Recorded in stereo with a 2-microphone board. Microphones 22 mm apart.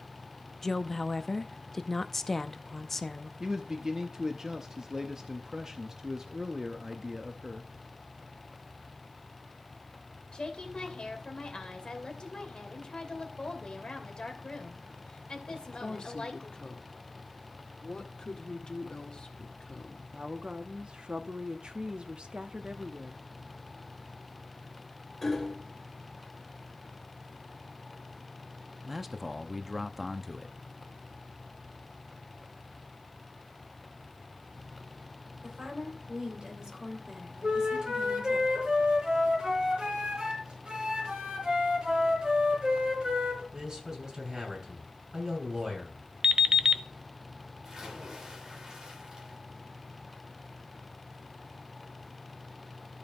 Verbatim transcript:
Job, however, did not stand upon Sarah. He was beginning to adjust his latest impressions to his earlier idea of her. Shaking my hair from my eyes, I lifted my head and tried to look boldly around the dark room. At this moment, a light... What could we do else but come? Flower gardens, shrubbery, and trees were scattered everywhere. Last of all, we dropped onto it. The farmer leaned at his corn fan and listened to him intently. This was Mister Haverton, a young lawyer.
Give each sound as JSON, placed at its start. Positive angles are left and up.
{"t": 0.6, "sound": "a woman speaking", "side_deg": 15, "distance_m": 0.5}
{"t": 3.4, "sound": "a man speaking", "side_deg": -25, "distance_m": 0.7}
{"t": 10.3, "sound": "a woman speaking", "side_deg": 45, "distance_m": 2.5}
{"t": 15.5, "sound": "a woman speaking", "side_deg": 45, "distance_m": 1.7}
{"t": 20.1, "sound": "a woman speaking", "side_deg": -50, "distance_m": 0.7}
{"t": 25.2, "sound": "hammering", "side_deg": 10, "distance_m": 2.0}
{"t": 28.8, "sound": "a man speaking", "side_deg": -5, "distance_m": 0.7}
{"t": 35.4, "sound": "a woman speaking", "side_deg": -35, "distance_m": 3.5}
{"t": 37.4, "sound": "a flute", "side_deg": -45, "distance_m": 5.0}
{"t": 43.5, "sound": "a man speaking", "side_deg": -30, "distance_m": 6.0}
{"t": 46.2, "sound": "an alarm clock", "side_deg": -40, "distance_m": 0.6}
{"t": 47.6, "sound": "a splash", "side_deg": -30, "distance_m": 3.0}